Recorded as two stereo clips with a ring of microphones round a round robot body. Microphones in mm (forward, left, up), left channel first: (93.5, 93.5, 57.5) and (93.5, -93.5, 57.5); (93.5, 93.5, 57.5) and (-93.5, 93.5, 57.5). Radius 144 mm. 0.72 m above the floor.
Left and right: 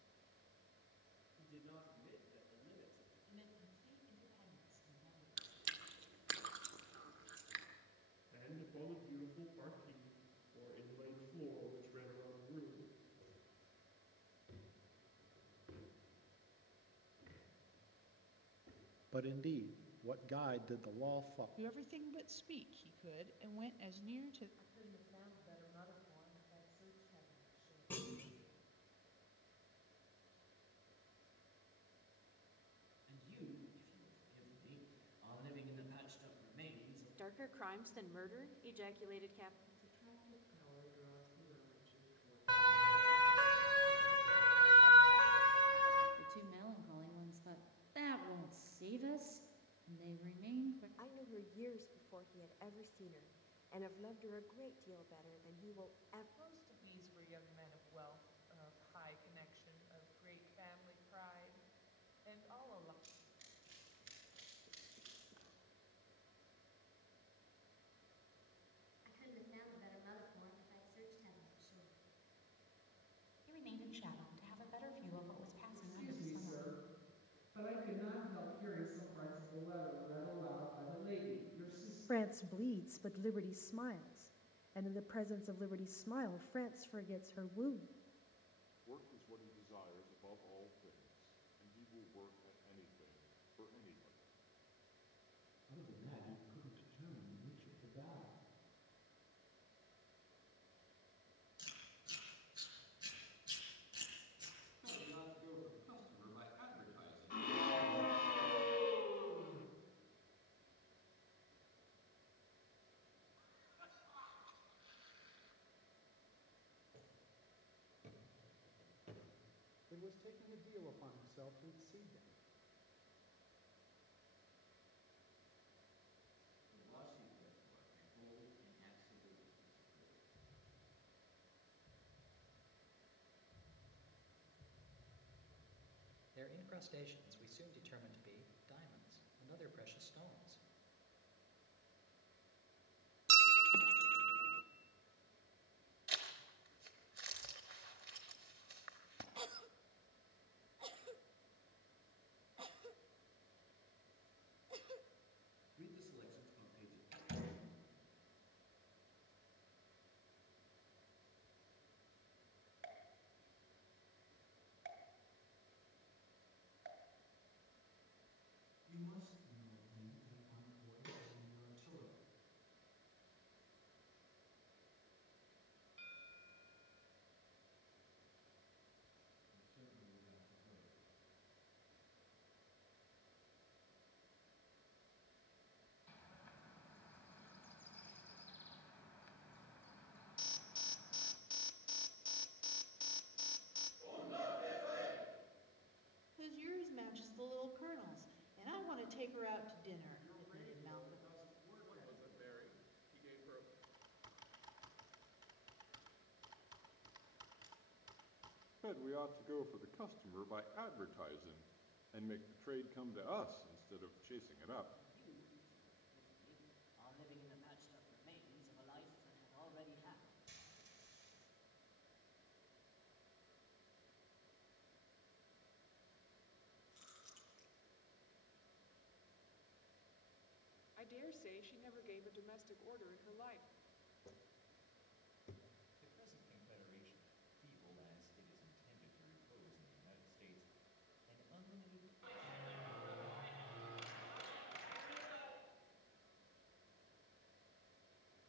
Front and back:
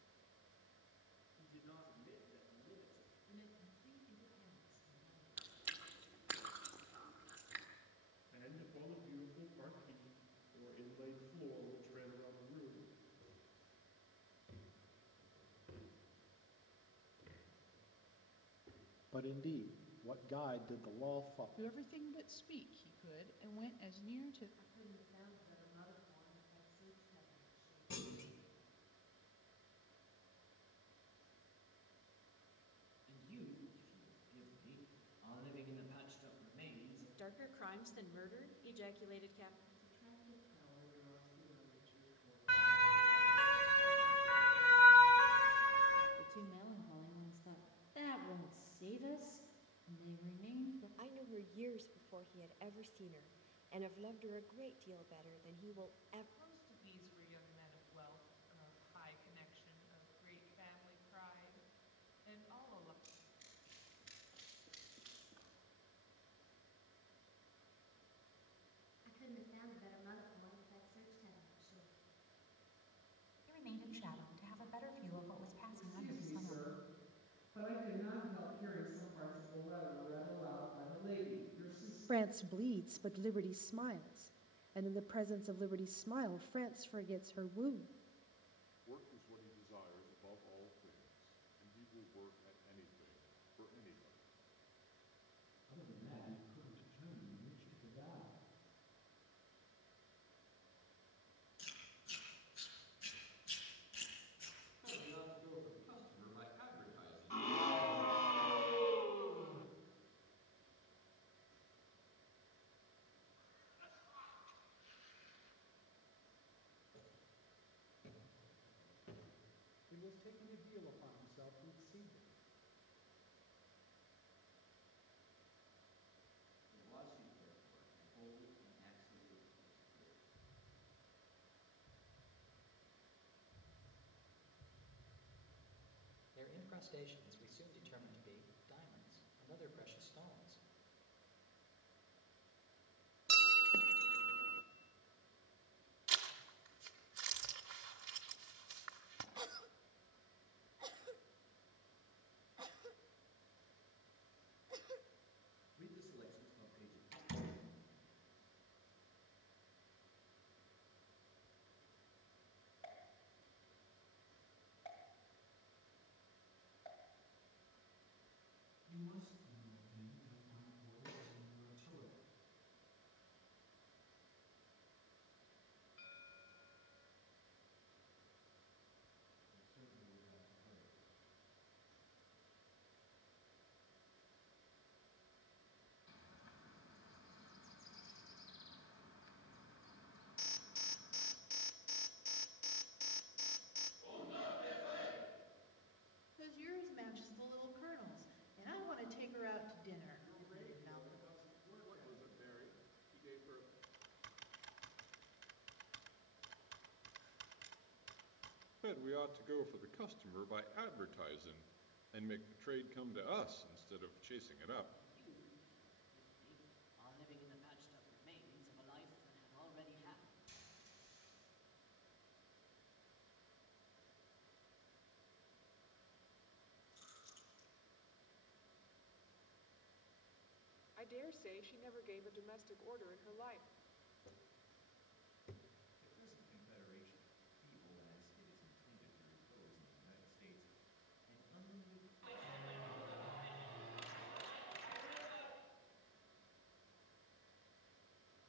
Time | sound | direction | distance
1.4 | a man speaking | 40° right | 10 m
3.3 | a woman speaking | 35° right | 6.5 m
5.4 | chewing | 100° right | 1.9 m
8.3 | a man speaking | 30° right | 9.5 m
13.2 | footsteps | 120° right | 9 m
19.1 | a man speaking | 70° right | 1.0 m
21.6 | a woman speaking | 50° right | 0.9 m
24.6 | a woman speaking | 15° right | 4.5 m
27.9 | a clunk | 10° left | 3.5 m
33.1 | a man speaking | 65° right | 5 m
37.2 | a woman speaking | 10° right | 1.8 m
39.7 | a woman speaking | 90° right | 7.5 m
42.5 | a siren | 25° right | 3.5 m
46.2 | a woman speaking | 55° right | 1.3 m
51.0 | a woman speaking | 155° left | 1.0 m
56.4 | a woman speaking | 20° right | 3.5 m
63.0 | running footsteps | 80° right | 9 m
69.0 | a woman speaking | 60° right | 6 m
73.5 | a woman speaking | 40° left | 5.5 m
75.7 | a woman speaking | 70° right | 9 m
82.1 | a woman speaking | 150° left | 0.7 m
88.9 | a man speaking | 30° left | 1.7 m
95.7 | a man speaking | 30° right | 8.5 m
101.6 | chewing | 20° right | 7 m
104.8 | a man speaking | 110° right | 7 m
107.3 | a scream | 50° left | 4 m
113.4 | a cough | 25° right | 7 m
116.9 | footsteps | 45° right | 8.5 m
119.9 | a man speaking | 20° right | 2 m
126.7 | a man speaking | 85° right | 7 m
130.3 | an explosion | 45° left | 1.1 m
136.3 | a man speaking | 65° right | 3 m
143.3 | a bell | 120° right | 0.6 m
146.1 | a zipper | 145° right | 0.9 m
149.3 | a cough | 130° right | 0.8 m
155.8 | a man speaking | 50° right | 6.5 m
157.1 | a door slam | 135° right | 4 m
162.8 | a pop | 70° right | 2.5 m
168.9 | a man speaking | 120° right | 8 m
171.1 | a snare drum | 80° right | 7.5 m
176.0 | a bell | 30° right | 4.5 m
179.5 | a man speaking | 140° right | 6.5 m
186.1 | a bird | 10° left | 2.5 m
190.4 | an alarm | 30° left | 2.0 m
194.0 | a shout | 15° right | 4.5 m
196.4 | a woman speaking | 35° right | 3 m
200.2 | a man speaking | 20° right | 9 m
201.8 | a woman speaking | 105° right | 3 m
203.8 | typing on a keyboard | 160° right | 1.1 m
208.8 | a man speaking | 165° right | 0.9 m
214.9 | a man speaking | 15° left | 6 m
220.5 | frying | 70° right | 4 m
226.9 | chewing | straight ahead | 7.5 m
231.0 | a woman speaking | 45° left | 1.9 m
234.2 | footsteps | 20° left | 3 m
236.0 | a man speaking | 40° right | 4.5 m
242.2 | a clap | 130° right | 6 m